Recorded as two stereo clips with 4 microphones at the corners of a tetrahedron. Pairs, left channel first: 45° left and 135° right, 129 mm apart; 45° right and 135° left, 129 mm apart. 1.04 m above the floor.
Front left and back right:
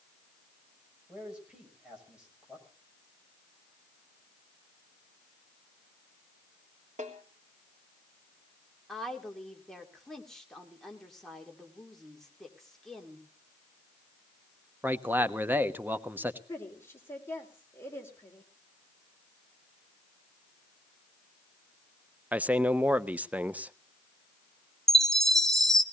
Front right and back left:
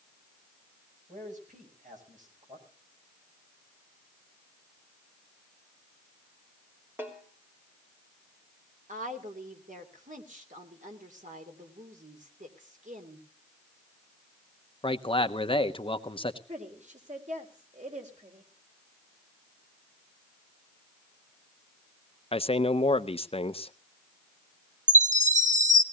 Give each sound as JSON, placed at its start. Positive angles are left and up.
{"t": 1.1, "sound": "a man speaking", "azimuth_deg": 145, "distance_m": 7.0}
{"t": 7.0, "sound": "a snare drum", "azimuth_deg": -150, "distance_m": 3.0}
{"t": 8.9, "sound": "a woman speaking", "azimuth_deg": 130, "distance_m": 2.5}
{"t": 14.8, "sound": "a man speaking", "azimuth_deg": -65, "distance_m": 1.0}
{"t": 16.5, "sound": "a woman speaking", "azimuth_deg": 115, "distance_m": 3.5}
{"t": 22.3, "sound": "a man speaking", "azimuth_deg": -60, "distance_m": 0.6}
{"t": 24.9, "sound": "a chime", "azimuth_deg": 130, "distance_m": 0.9}